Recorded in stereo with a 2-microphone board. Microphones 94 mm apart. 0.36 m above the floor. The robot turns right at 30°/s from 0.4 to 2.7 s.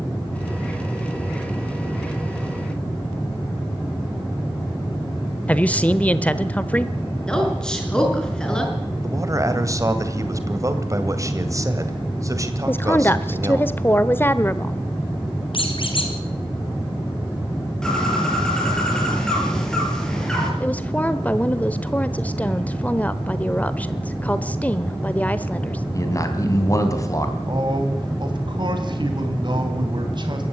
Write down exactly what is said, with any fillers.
Have you seen the intendant, Humphrey? Don't choke a fella. The Water Adder saw that he was provoked by what she had said, so she talked about something else. His conduct to his poor was admirable. It was formed by one of those torrents of stones flung up by the eruptions, called Sting by the Icelanders. He had not eaten one of the flock. Oh, of course he would know we were just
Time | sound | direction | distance
5.5 | a man speaking | 15° left (ahead or behind) | 0.9 m
7.3 | a woman speaking | 10° left (ahead or behind) | 5.5 m
9.0 | a man speaking | 35° right (ahead or behind) | 2 m
12.7 | a woman speaking | 20° left (ahead or behind) | 0.9 m
15.5 | a squeak | 65° left (ahead or behind) | 2 m
17.8 | a bird | 5° left (ahead or behind) | 5 m
20.6 | a woman speaking | 15° left (ahead or behind) | 0.9 m
25.9 | a man speaking | 35° left (ahead or behind) | 3.5 m
27.5 | a man speaking | 55° right (ahead or behind) | 2.5 m